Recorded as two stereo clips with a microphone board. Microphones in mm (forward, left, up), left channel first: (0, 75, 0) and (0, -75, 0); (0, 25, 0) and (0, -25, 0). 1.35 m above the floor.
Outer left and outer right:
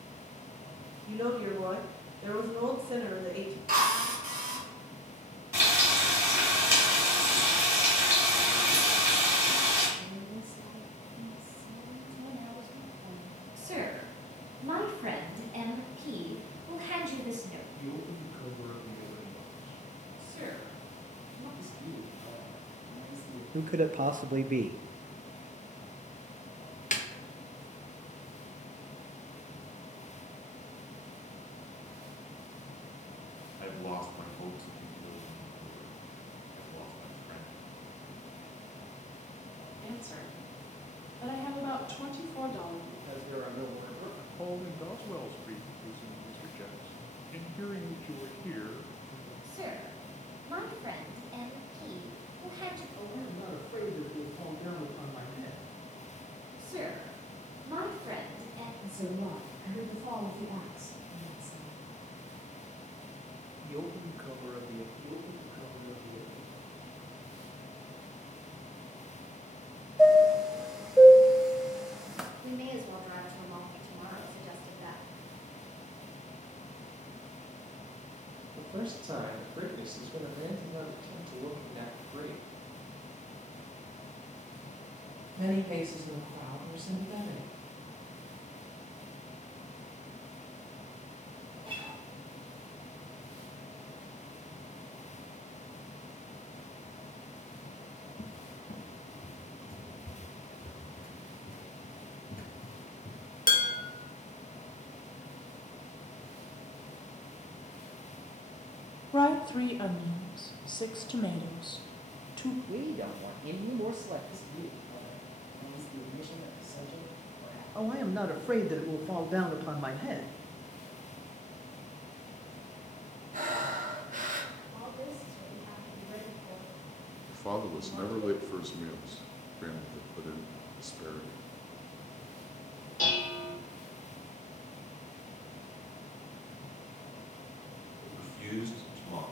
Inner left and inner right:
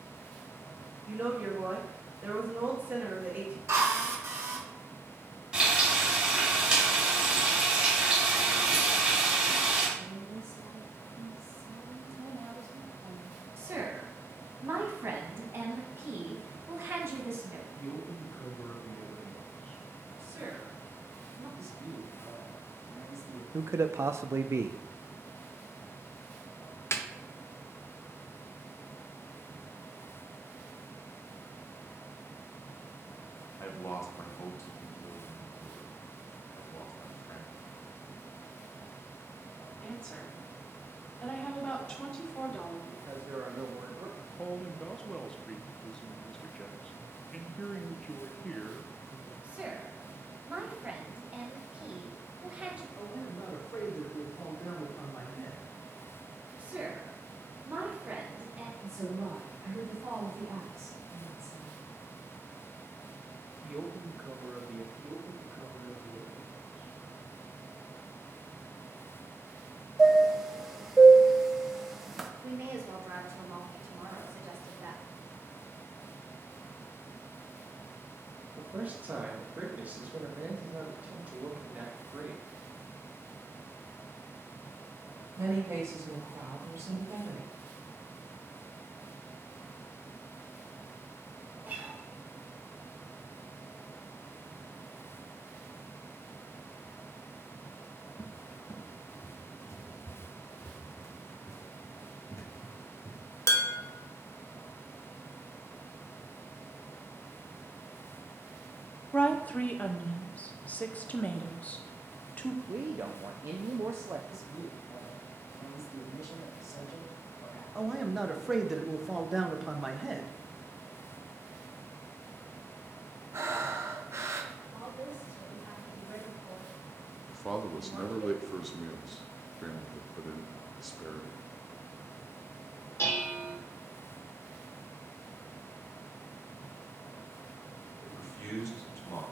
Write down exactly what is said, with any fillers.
You know, dear boy, there was an old sinner in the eighteenth. Sir, my friend M. P. will hand you this note. You open the cover of the other note. Sir, what is you? What is the... Who could it possibly be? I've lost my folks. I've lost my friend. Answer. But I have about twenty-four dollars. As there are no more. Call in Goswell Street, resumed Mister Jackson. In hearing that you are here. Sir, my friend M. P. will hand you. Oh, I am not afraid that it will fall down upon my head. Sir, my friend M. And so do I. I heard the fall of the axe on that side. He opened the cover of the he opened the cover of the We may as well drive to Amalfi tomorrow, suggested Beth. The first time greatness is when a man does not attempt to look and act great. Many faces more proud or sympathetic. Fry three onions, six tomatoes, two. We don't want any more slips. Is the admission of the surgeon? Oh, I am not afraid that it will fall down upon my head. All this is what we have to be ready for. Your father was never late for his meals. Grandmother put in asperity. Refused.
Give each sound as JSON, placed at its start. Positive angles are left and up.
{"t": 1.1, "sound": "a woman speaking", "side_deg": -40, "distance_m": 1.9}
{"t": 3.7, "sound": "a drill", "side_deg": -70, "distance_m": 1.5}
{"t": 5.5, "sound": "frying", "side_deg": -20, "distance_m": 3.0}
{"t": 10.0, "sound": "a woman speaking", "side_deg": -70, "distance_m": 2.0}
{"t": 13.6, "sound": "a woman speaking", "side_deg": -55, "distance_m": 1.8}
{"t": 17.7, "sound": "a man speaking", "side_deg": 55, "distance_m": 1.6}
{"t": 20.2, "sound": "a woman speaking", "side_deg": -60, "distance_m": 2.5}
{"t": 21.6, "sound": "a man speaking", "side_deg": -85, "distance_m": 3.0}
{"t": 23.5, "sound": "a man speaking", "side_deg": -65, "distance_m": 0.5}
{"t": 26.9, "sound": "a snare drum", "side_deg": 55, "distance_m": 0.6}
{"t": 33.6, "sound": "a man speaking", "side_deg": 75, "distance_m": 1.3}
{"t": 39.8, "sound": "a woman speaking", "side_deg": 40, "distance_m": 2.0}
{"t": 42.9, "sound": "a man speaking", "side_deg": -65, "distance_m": 1.2}
{"t": 44.2, "sound": "a man speaking", "side_deg": 15, "distance_m": 0.9}
{"t": 49.4, "sound": "a woman speaking", "side_deg": -25, "distance_m": 1.5}
{"t": 52.9, "sound": "a man speaking", "side_deg": 65, "distance_m": 3.0}
{"t": 56.6, "sound": "a woman speaking", "side_deg": -30, "distance_m": 2.5}
{"t": 58.8, "sound": "a woman speaking", "side_deg": -80, "distance_m": 3.0}
{"t": 63.6, "sound": "a man speaking", "side_deg": -15, "distance_m": 1.1}
{"t": 64.9, "sound": "a man speaking", "side_deg": -50, "distance_m": 3.0}
{"t": 70.0, "sound": "a chime", "side_deg": -5, "distance_m": 0.7}
{"t": 72.4, "sound": "a woman speaking", "side_deg": -60, "distance_m": 1.9}
{"t": 78.6, "sound": "a man speaking", "side_deg": -30, "distance_m": 1.4}
{"t": 85.4, "sound": "a woman speaking", "side_deg": -75, "distance_m": 2.5}
{"t": 91.7, "sound": "a guitar", "side_deg": -35, "distance_m": 1.3}
{"t": 98.2, "sound": "a cupboard door", "side_deg": 70, "distance_m": 1.1}
{"t": 103.5, "sound": "dishes clattering", "side_deg": 70, "distance_m": 0.8}
{"t": 109.1, "sound": "a woman speaking", "side_deg": 30, "distance_m": 0.8}
{"t": 112.7, "sound": "a man speaking", "side_deg": -55, "distance_m": 0.6}
{"t": 114.3, "sound": "a man speaking", "side_deg": 85, "distance_m": 2.5}
{"t": 117.8, "sound": "a man speaking", "side_deg": -5, "distance_m": 0.9}
{"t": 123.3, "sound": "breathing", "side_deg": -60, "distance_m": 0.7}
{"t": 124.7, "sound": "a woman speaking", "side_deg": -30, "distance_m": 4.5}
{"t": 127.3, "sound": "a man speaking", "side_deg": 0, "distance_m": 0.6}
{"t": 133.0, "sound": "dishes clattering", "side_deg": 60, "distance_m": 1.6}
{"t": 138.0, "sound": "a man speaking", "side_deg": 75, "distance_m": 2.0}